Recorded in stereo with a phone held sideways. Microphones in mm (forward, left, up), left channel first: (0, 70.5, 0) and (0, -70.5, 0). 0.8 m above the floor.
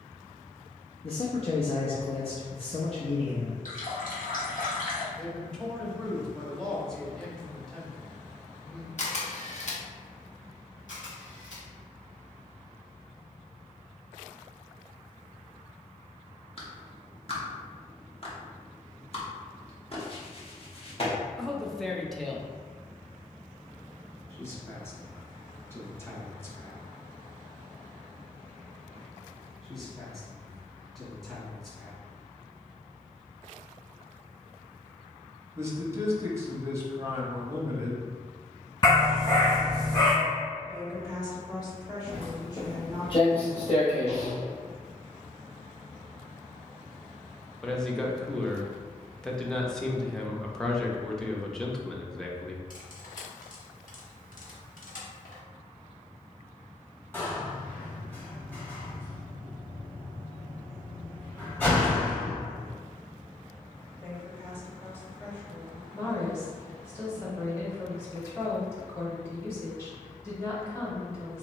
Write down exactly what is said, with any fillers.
The secretary's eyes glanced with so much meaning in them. They have been torn and bruised by the logs he had yanked from the temple. Oh, the fairy tale. She's fast enough till the tablet's found. She's fast enough till the tablet's found. The statistics of this crime are limited. Anger passed across the threshold, which you had not. James, staircase. But as he got cooler, that did not seem to him a project worthy of a gentleman exactly. Marius, still separated from his betrothed according to usage, did not come until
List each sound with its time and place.
1.0 s a man speaking: 45° left (ahead or behind), 0.6 m
3.6 s a running tap: 75° left (ahead or behind), 0.9 m
5.2 s a man speaking: 5° left (ahead or behind), 0.9 m
9.0 s a camera shutter: 55° left (ahead or behind), 0.7 m
10.9 s a camera shutter: 65° left (ahead or behind), 1.9 m
16.6 s a clap: 40° left (ahead or behind), 1.0 m
21.4 s a man speaking: centre (ahead or behind), 0.6 m
24.3 s a man speaking: 15° left (ahead or behind), 0.8 m
29.6 s a man speaking: centre (ahead or behind), 1.0 m
35.5 s a man speaking: 20° right (ahead or behind), 0.8 m
38.8 s a dog barking: 35° left (ahead or behind), 1.6 m
40.6 s a woman speaking: 25° left (ahead or behind), 1.6 m
42.1 s footsteps: 5° left (ahead or behind), 1.0 m; by 44.3 s 55° left (ahead or behind), 2.5 m
47.6 s a man speaking: 5° left (ahead or behind), 0.6 m
52.7 s cutlery clinking: 70° left (ahead or behind), 1.0 m
57.1 s a door slam: 10° left (ahead or behind), 1.1 m
63.9 s a woman speaking: 15° left (ahead or behind), 1.2 m
65.9 s a woman speaking: 20° left (ahead or behind), 1.4 m